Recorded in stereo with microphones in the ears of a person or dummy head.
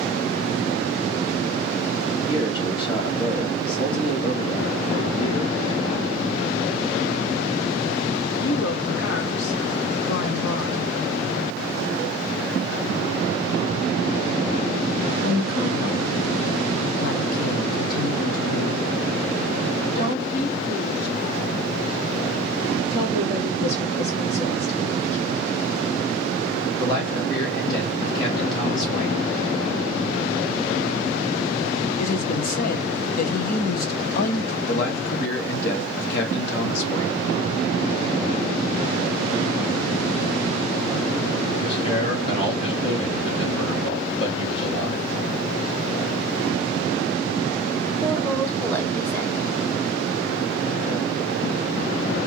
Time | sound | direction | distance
2.3 | a man speaking | 30° left (ahead or behind) | 2 m
8.4 | a woman speaking | 75° left (ahead or behind) | 0.7 m
15.2 | a woman speaking | 60° left (ahead or behind) | 0.8 m
19.9 | a woman speaking | 60° left (ahead or behind) | 1.4 m
22.9 | a woman speaking | 20° left (ahead or behind) | 3 m
26.8 | a man speaking | 25° left (ahead or behind) | 3 m
32.0 | a man speaking | 50° left (ahead or behind) | 0.5 m
34.7 | a man speaking | 70° left (ahead or behind) | 1.2 m
41.6 | a man speaking | 35° left (ahead or behind) | 2.5 m
48.0 | a woman speaking | 15° left (ahead or behind) | 0.9 m